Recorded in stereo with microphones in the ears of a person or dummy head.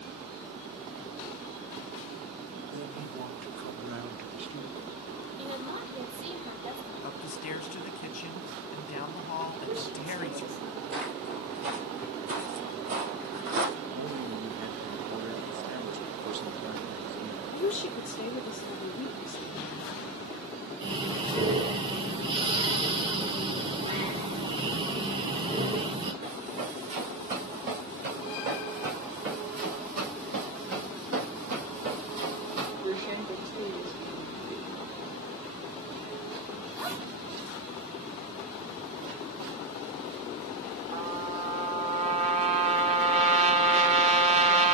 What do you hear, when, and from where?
2.7 s a man speaking: 50° right (ahead or behind), 2 m; by 4.9 s 5° right (ahead or behind), 1.6 m
5.4 s a woman speaking: 30° right (ahead or behind), 1.7 m
7.0 s a man speaking: 45° left (ahead or behind), 0.8 m
9.6 s a woman speaking: 60° right (ahead or behind), 2.0 m
10.9 s footsteps: 40° right (ahead or behind), 1.8 m; by 13.7 s 50° right (ahead or behind), 3.5 m
13.9 s a man speaking: 75° right (ahead or behind), 1.3 m
17.5 s a woman speaking: 40° left (ahead or behind), 0.6 m
20.8 s breathing: 20° right (ahead or behind), 1.9 m
26.2 s running footsteps: 45° right (ahead or behind), 3.5 m
32.8 s a woman speaking: 15° right (ahead or behind), 2.5 m
36.7 s a zipper: 20° right (ahead or behind), 1.1 m
40.9 s a trumpet: 40° right (ahead or behind), 1.0 m